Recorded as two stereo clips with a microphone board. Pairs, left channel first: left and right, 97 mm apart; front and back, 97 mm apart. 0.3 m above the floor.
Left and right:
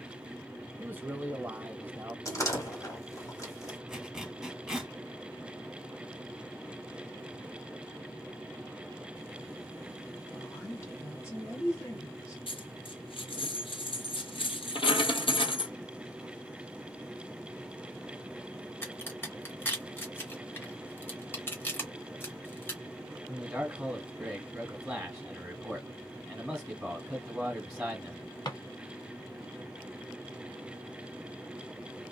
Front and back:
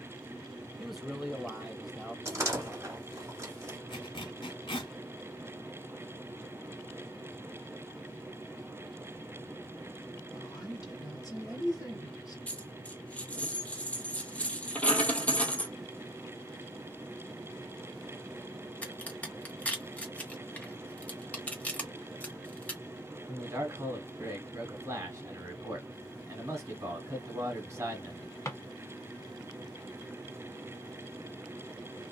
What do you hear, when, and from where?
0.8 s a man speaking: 95° right, 0.9 m
2.2 s a door slam: 130° left, 1.2 m
3.9 s a zipper: 5° right, 0.8 m
10.3 s a woman speaking: 40° left, 1.9 m
12.5 s a dropped coin: 75° left, 0.9 m
18.8 s a crack: 55° left, 1.0 m
23.3 s a man speaking: 175° right, 1.5 m
28.4 s a drawer: 55° left, 0.7 m